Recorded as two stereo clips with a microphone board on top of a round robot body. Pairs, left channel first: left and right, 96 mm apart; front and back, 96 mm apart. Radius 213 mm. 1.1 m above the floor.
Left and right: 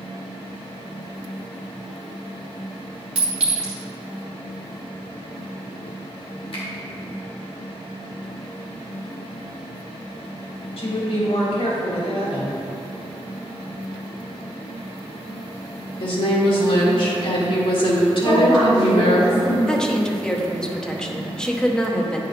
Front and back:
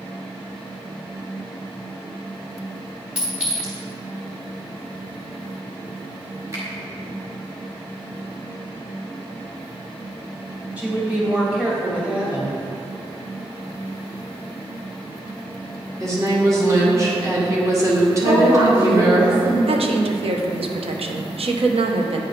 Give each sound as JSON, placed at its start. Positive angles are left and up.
{"t": 3.1, "sound": "a clink", "azimuth_deg": -100, "distance_m": 0.6}
{"t": 6.5, "sound": "a finger snap", "azimuth_deg": 120, "distance_m": 1.9}
{"t": 10.8, "sound": "a woman speaking", "azimuth_deg": 105, "distance_m": 2.5}
{"t": 16.0, "sound": "a woman speaking", "azimuth_deg": 120, "distance_m": 1.7}
{"t": 18.2, "sound": "a woman speaking", "azimuth_deg": 180, "distance_m": 2.5}
{"t": 19.7, "sound": "a woman speaking", "azimuth_deg": 175, "distance_m": 0.9}